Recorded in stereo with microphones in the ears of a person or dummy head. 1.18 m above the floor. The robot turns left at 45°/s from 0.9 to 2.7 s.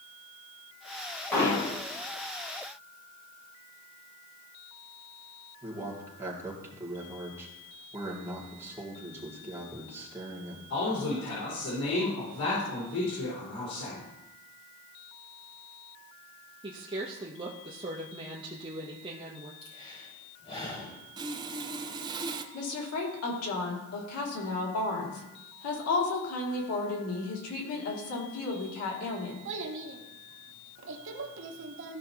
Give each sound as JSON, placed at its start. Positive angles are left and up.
{"t": 1.3, "sound": "hammering", "side_deg": 10, "distance_m": 4.0}
{"t": 5.6, "sound": "a man speaking", "side_deg": -10, "distance_m": 2.5}
{"t": 10.7, "sound": "a man speaking", "side_deg": 75, "distance_m": 4.0}
{"t": 16.6, "sound": "a woman speaking", "side_deg": -25, "distance_m": 0.9}
{"t": 19.6, "sound": "breathing", "side_deg": 30, "distance_m": 4.0}
{"t": 21.2, "sound": "sawing", "side_deg": -15, "distance_m": 0.6}
{"t": 22.5, "sound": "a woman speaking", "side_deg": 85, "distance_m": 2.5}
{"t": 29.4, "sound": "a child speaking", "side_deg": -70, "distance_m": 1.4}